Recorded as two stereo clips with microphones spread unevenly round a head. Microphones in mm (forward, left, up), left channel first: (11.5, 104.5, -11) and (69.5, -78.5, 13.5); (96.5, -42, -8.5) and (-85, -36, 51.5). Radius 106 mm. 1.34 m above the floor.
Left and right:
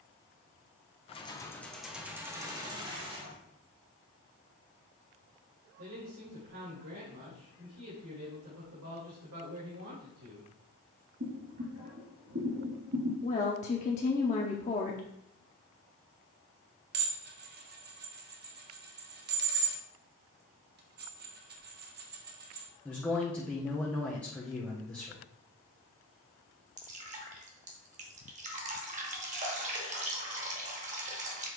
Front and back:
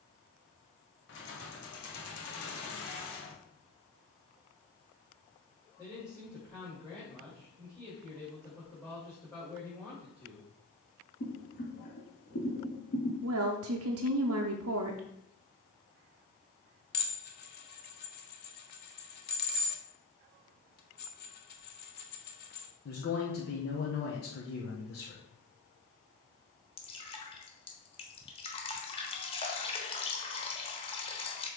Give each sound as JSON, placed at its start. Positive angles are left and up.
{"t": 1.1, "sound": "keys jangling", "azimuth_deg": 45, "distance_m": 1.2}
{"t": 5.8, "sound": "a man speaking", "azimuth_deg": -75, "distance_m": 3.0}
{"t": 11.2, "sound": "boiling", "azimuth_deg": -45, "distance_m": 3.0}
{"t": 13.2, "sound": "a woman speaking", "azimuth_deg": 160, "distance_m": 0.6}
{"t": 16.9, "sound": "dishes clattering", "azimuth_deg": -45, "distance_m": 1.2}
{"t": 22.9, "sound": "a man speaking", "azimuth_deg": 25, "distance_m": 1.1}
{"t": 26.8, "sound": "dripping", "azimuth_deg": -70, "distance_m": 1.2}